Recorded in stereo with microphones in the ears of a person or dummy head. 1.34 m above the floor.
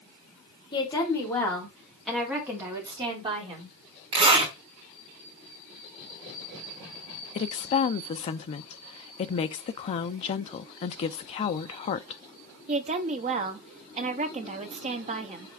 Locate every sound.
0.7 s a woman speaking: 30° left (ahead or behind), 3 m; by 3.7 s 25° right (ahead or behind), 3.5 m
4.1 s a zipper: 25° right (ahead or behind), 3.5 m
7.3 s a woman speaking: 35° left (ahead or behind), 0.5 m
12.7 s a woman speaking: 35° right (ahead or behind), 0.7 m